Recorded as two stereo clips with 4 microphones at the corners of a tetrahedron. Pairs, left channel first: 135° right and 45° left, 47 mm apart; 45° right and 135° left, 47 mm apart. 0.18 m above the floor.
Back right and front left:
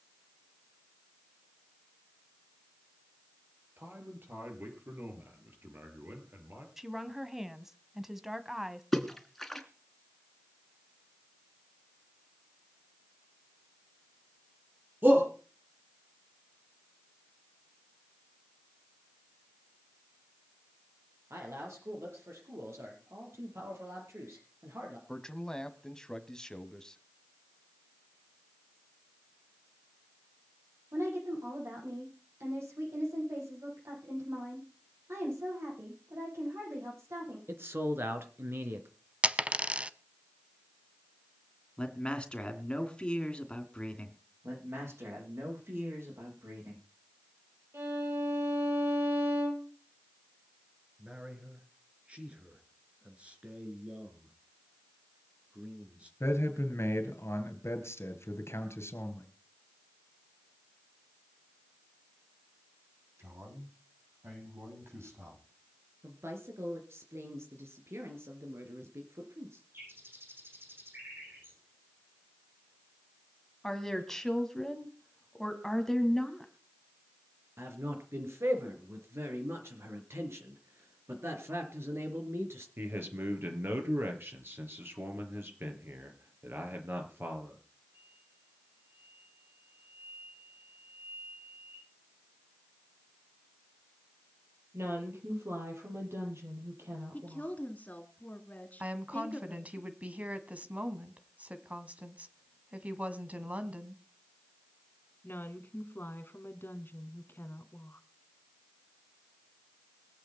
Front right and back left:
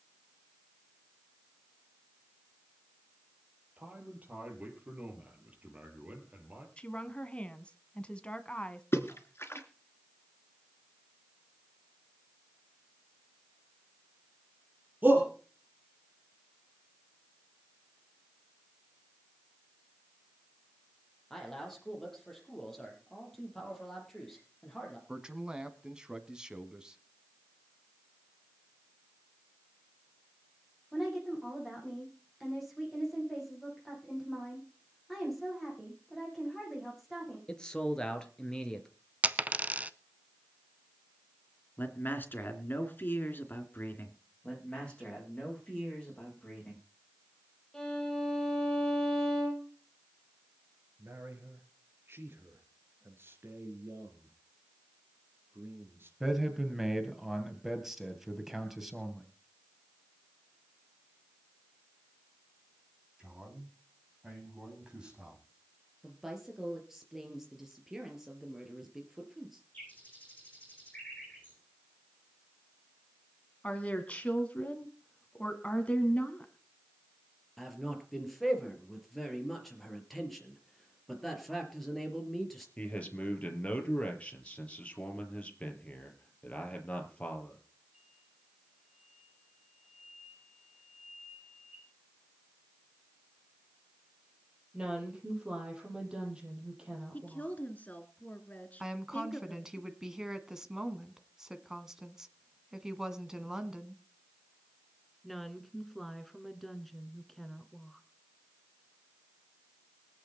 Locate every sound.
3.8 s a man speaking: 80° left, 5 m
6.8 s a woman speaking: 25° right, 1.1 m
8.9 s a splash: 50° right, 2.5 m
15.0 s a shout: 90° left, 4.5 m
21.3 s a man speaking: 40° left, 5 m
25.1 s a man speaking: 175° left, 1.4 m
30.9 s a woman speaking: 45° left, 9.5 m
37.5 s a man speaking: 25° left, 2.5 m
39.2 s a dropped coin: 95° left, 0.7 m
41.8 s a man speaking: 70° right, 2.5 m
44.4 s a man speaking: 25° left, 8.5 m
47.7 s a violin: 35° left, 5 m
51.0 s a man speaking: 105° left, 3.5 m
56.2 s a man speaking: 140° right, 3 m
63.2 s a man speaking: 65° left, 8 m
66.0 s a woman speaking: 55° left, 3 m
69.7 s a bird: 15° left, 10 m
73.6 s a woman speaking: 60° right, 1.6 m
77.6 s a man speaking: 40° left, 4 m
82.8 s a man speaking: 15° left, 3.5 m
87.9 s an explosion: 65° left, 7 m
94.7 s a woman speaking: 65° left, 6.5 m
97.1 s a woman speaking: 90° right, 2.5 m
98.8 s a woman speaking: 65° left, 1.6 m
105.2 s a woman speaking: 130° right, 1.9 m